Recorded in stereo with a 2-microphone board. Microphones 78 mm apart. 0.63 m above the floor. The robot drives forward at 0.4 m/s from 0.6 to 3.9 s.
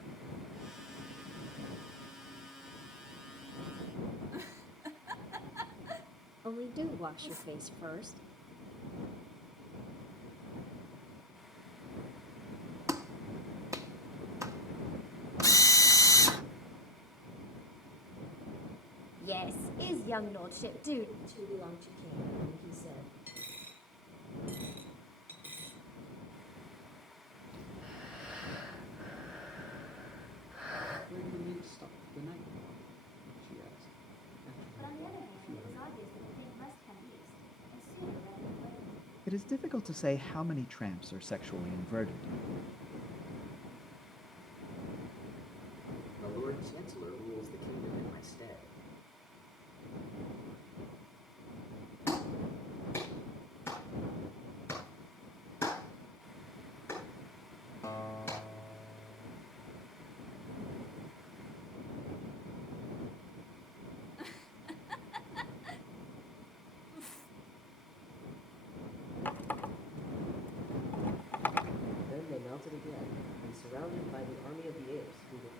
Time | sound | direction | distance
4.3 | a giggle | 35° right (ahead or behind) | 1.4 m
6.4 | a woman speaking | 60° right (ahead or behind) | 1.2 m
12.9 | a clap | 40° right (ahead or behind) | 1.0 m
15.4 | a drill | 50° left (ahead or behind) | 1.7 m
19.2 | a woman speaking | 35° left (ahead or behind) | 1.5 m
21.2 | a woman speaking | 35° right (ahead or behind) | 3 m
23.3 | a dropped coin | 25° right (ahead or behind) | 1.8 m
27.5 | breathing | 15° right (ahead or behind) | 6 m
31.1 | a man speaking | 55° right (ahead or behind) | 1.9 m
34.8 | a woman speaking | 35° left (ahead or behind) | 7.5 m
39.3 | a man speaking | 10° left (ahead or behind) | 0.7 m
46.2 | a man speaking | 55° left (ahead or behind) | 2.5 m
52.1 | a clap | 30° left (ahead or behind) | 9.5 m
57.8 | a guitar | 40° left (ahead or behind) | 4.5 m
64.2 | a giggle | 5° left (ahead or behind) | 0.8 m
69.2 | a running tap | 25° left (ahead or behind) | 1.2 m
72.1 | a man speaking | 5° left (ahead or behind) | 2.0 m